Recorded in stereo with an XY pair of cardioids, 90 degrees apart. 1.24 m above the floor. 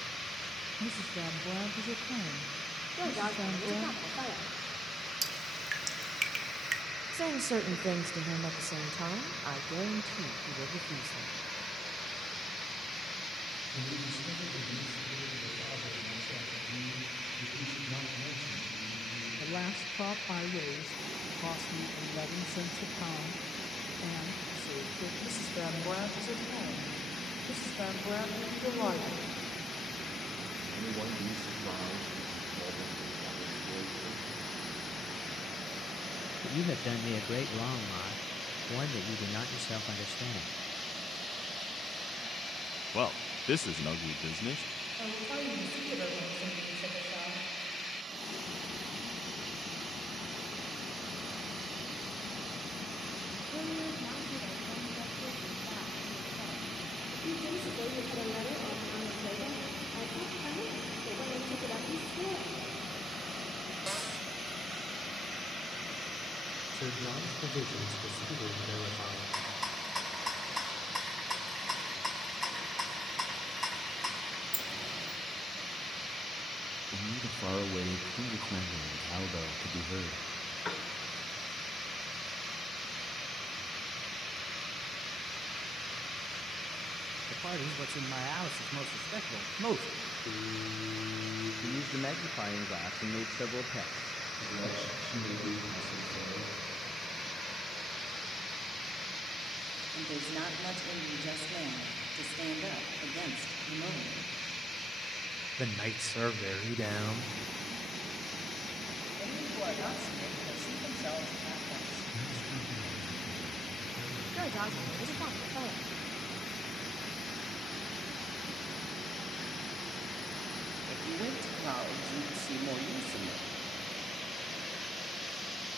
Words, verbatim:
Missus Davenport不是看人，Missus Davenport. Saying certain things to him at the same time, I guarantee he will refuse them. When you discover the instability of the father in myself and you, if you should not mention me, the last crop I raised cost me eleven cents a pound, and so took Missus Davenport is at home. Missus Davenport is delighted. Anyone who survives all the But you have done me a great wrong, Maud, one that you do not yourself understand. Well, this is an ugly business. I will tell you the secret of something, said the child. A few days ago you had a letter on the table. I can't find it, but when I took it up, you said. Sir John's provisions were speedily verified. Only the faraway, clear clanging of cowbell could be heard. The party is what's in my house is most respectable. Most. He used the magnifying glass and made several tests. And there's not much in you just now to stand up against the moment. The knights are very down. Any who are not scared will see themselves at once. 这儿着急不是放不放了。If you went to college, you'd see more use in it.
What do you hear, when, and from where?
0.8 s a woman speaking: 10° right, 1.4 m
3.0 s a woman speaking: 10° right, 3.5 m
5.2 s dripping: 45° right, 2 m
7.1 s a woman speaking: 55° right, 1.1 m
13.7 s a man speaking: 10° right, 7 m
19.4 s a woman speaking: 60° left, 1.1 m
25.2 s a woman speaking: 50° left, 4.5 m
30.6 s a man speaking: 70° right, 2.5 m
36.4 s a man speaking: 55° left, 0.5 m
42.9 s a man speaking: 60° left, 0.6 m
45.0 s a woman speaking: 45° right, 5.5 m
53.5 s a woman speaking: straight ahead, 2.5 m
57.1 s a woman speaking: 20° left, 4 m
63.9 s a cupboard door: 15° right, 1.0 m
66.7 s a man speaking: 35° left, 3.5 m
69.3 s a rattle: 10° right, 5 m
74.5 s a sliding door: 25° right, 1.0 m
76.9 s a man speaking: 5° right, 1.3 m
80.7 s a piano: 20° left, 3 m
87.3 s a man speaking: 60° right, 0.8 m
90.2 s singing: 60° left, 2 m
91.6 s a man speaking: 10° left, 1.0 m
94.4 s a man speaking: 30° right, 10 m
99.9 s a woman speaking: 65° right, 2.5 m
105.6 s a man speaking: 15° right, 0.9 m
109.2 s a woman speaking: 10° left, 8.5 m
112.1 s a man speaking: 5° right, 9 m
114.3 s a woman speaking: 45° right, 1.4 m
120.9 s a woman speaking: 65° right, 2 m